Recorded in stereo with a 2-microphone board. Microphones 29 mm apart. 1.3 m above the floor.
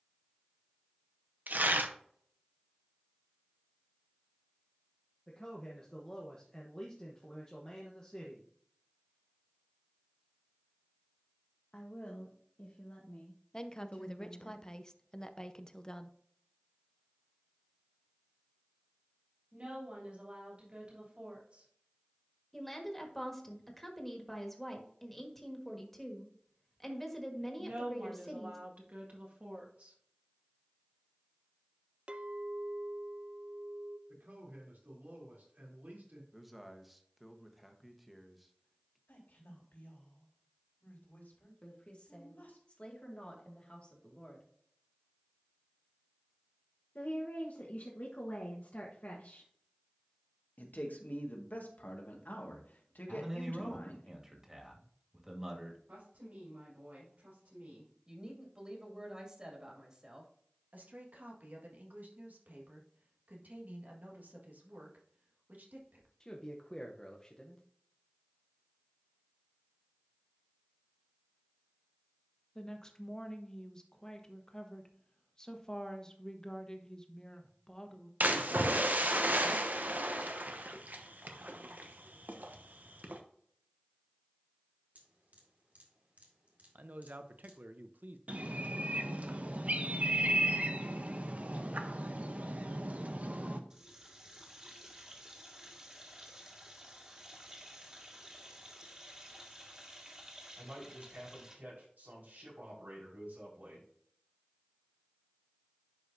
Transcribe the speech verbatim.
The Cohen is the lowest and least influential man in the city. Then cover with a rich pie paste and let bake until done. and visited many of the No greater one is cities. allowed to go to the forts. The Cohen is the lowest and least in- Those eyes filled with happy tears. That cannot be all, Ruth whispered. For the priest said, must- Slay her not in the house of the Lord. So he arranged that you should leak away and start fresh. It takes me the best part of an hour to get Haven't any into rope, mine, answered Tad, with a muttered, Trust to me, my boy, trust to me. You needn't believe a word I said about myself. A stray copy of an English newspaper containing a notice of his work, which Dick picked. She would be a queer girl if she didn't. The next morning he was quite recovered, so far as regarded his mere bodily. I knows how particular you please. I might just happen to catch some ship operator who is up late.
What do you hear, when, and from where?
1.5 s tearing paper: 80° right, 0.6 m
5.3 s a man speaking: 25° left (ahead or behind), 1.1 m
11.7 s a woman speaking: 55° left (ahead or behind), 1.1 m
13.5 s a woman speaking: 25° left (ahead or behind), 0.6 m
19.5 s a woman speaking: 40° right (ahead or behind), 3 m
22.5 s a woman speaking: 10° left (ahead or behind), 1.6 m
27.6 s a woman speaking: 55° right (ahead or behind), 1.9 m
32.1 s a clink: 40° right (ahead or behind), 0.5 m
34.1 s a man speaking: 80° right, 3 m
36.3 s a man speaking: 5° right (ahead or behind), 1.2 m
39.1 s a woman speaking: 80° left, 3.5 m
41.6 s a woman speaking: 40° left (ahead or behind), 2 m
47.0 s a woman speaking: 75° left (ahead or behind), 1.3 m
50.6 s a man speaking: 70° left (ahead or behind), 1.8 m
53.1 s a man speaking: 15° right (ahead or behind), 2.0 m
55.9 s a woman speaking: 75° right (ahead or behind), 4.5 m
58.1 s a woman speaking: 25° right (ahead or behind), 2.5 m
60.7 s a woman speaking: 65° right (ahead or behind), 1.8 m
66.2 s a man speaking: 20° left (ahead or behind), 0.8 m
72.5 s a woman speaking: 20° left (ahead or behind), 1.1 m
78.2 s a splash: 75° right (ahead or behind), 0.9 m
85.0 s dripping: 60° right (ahead or behind), 1.9 m
86.8 s a man speaking: 70° right (ahead or behind), 0.7 m
88.3 s a bird: 50° right (ahead or behind), 0.7 m
93.7 s a running tap: 25° right (ahead or behind), 1.9 m
100.6 s a man speaking: 85° right, 4.5 m